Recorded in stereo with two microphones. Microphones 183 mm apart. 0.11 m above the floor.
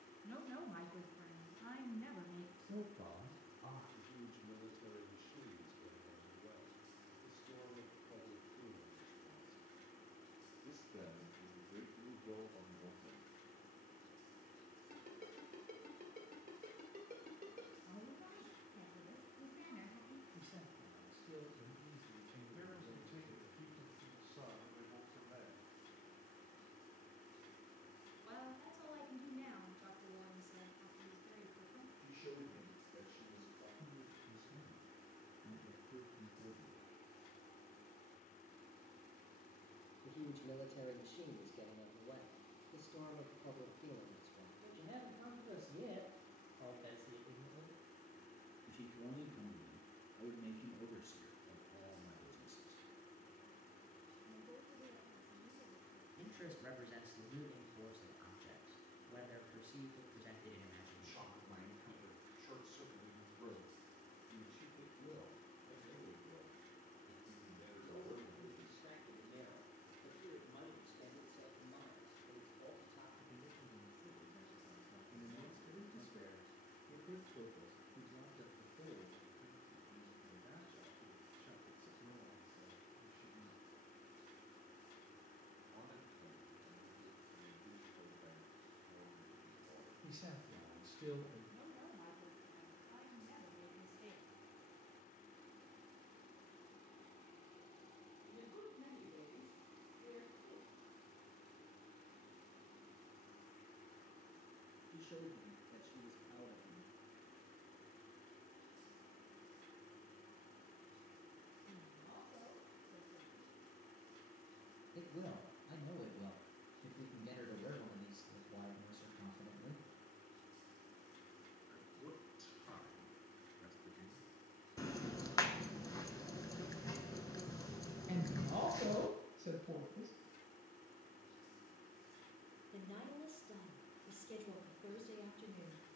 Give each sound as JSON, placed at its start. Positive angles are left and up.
{"t": 0.2, "sound": "a woman speaking", "side_deg": 10, "distance_m": 1.4}
{"t": 2.6, "sound": "a man speaking", "side_deg": -50, "distance_m": 3.0}
{"t": 3.9, "sound": "a man speaking", "side_deg": 20, "distance_m": 1.7}
{"t": 10.6, "sound": "a man speaking", "side_deg": 0, "distance_m": 3.5}
{"t": 14.9, "sound": "a ringtone", "side_deg": -45, "distance_m": 1.7}
{"t": 17.9, "sound": "a woman speaking", "side_deg": 50, "distance_m": 1.7}
{"t": 20.3, "sound": "a man speaking", "side_deg": -10, "distance_m": 2.0}
{"t": 22.5, "sound": "a man speaking", "side_deg": -10, "distance_m": 2.5}
{"t": 28.2, "sound": "a woman speaking", "side_deg": 0, "distance_m": 1.8}
{"t": 32.0, "sound": "a man speaking", "side_deg": 10, "distance_m": 4.5}
{"t": 33.8, "sound": "a man speaking", "side_deg": -45, "distance_m": 2.5}
{"t": 40.0, "sound": "a man speaking", "side_deg": 35, "distance_m": 1.8}
{"t": 44.6, "sound": "a man speaking", "side_deg": -35, "distance_m": 1.9}
{"t": 48.7, "sound": "a man speaking", "side_deg": 15, "distance_m": 1.2}
{"t": 54.2, "sound": "a woman speaking", "side_deg": -20, "distance_m": 1.3}
{"t": 56.2, "sound": "a man speaking", "side_deg": -10, "distance_m": 1.6}
{"t": 61.0, "sound": "a man speaking", "side_deg": 0, "distance_m": 5.0}
{"t": 64.8, "sound": "a man speaking", "side_deg": 35, "distance_m": 3.0}
{"t": 67.8, "sound": "a man speaking", "side_deg": 30, "distance_m": 3.5}
{"t": 73.2, "sound": "a man speaking", "side_deg": 5, "distance_m": 1.3}
{"t": 75.1, "sound": "a man speaking", "side_deg": 10, "distance_m": 2.0}
{"t": 82.0, "sound": "a man speaking", "side_deg": -5, "distance_m": 4.0}
{"t": 85.7, "sound": "a man speaking", "side_deg": -30, "distance_m": 3.0}
{"t": 90.0, "sound": "a man speaking", "side_deg": -20, "distance_m": 2.0}
{"t": 91.5, "sound": "a woman speaking", "side_deg": -5, "distance_m": 2.5}
{"t": 98.2, "sound": "a woman speaking", "side_deg": 35, "distance_m": 3.5}
{"t": 104.9, "sound": "a man speaking", "side_deg": 20, "distance_m": 1.1}
{"t": 111.7, "sound": "a woman speaking", "side_deg": 55, "distance_m": 2.0}
{"t": 115.0, "sound": "a man speaking", "side_deg": 55, "distance_m": 3.0}
{"t": 121.7, "sound": "a man speaking", "side_deg": 0, "distance_m": 1.2}
{"t": 124.8, "sound": "ticking", "side_deg": 20, "distance_m": 0.6}
{"t": 128.1, "sound": "a woman speaking", "side_deg": -40, "distance_m": 1.6}
{"t": 132.7, "sound": "a woman speaking", "side_deg": 30, "distance_m": 1.9}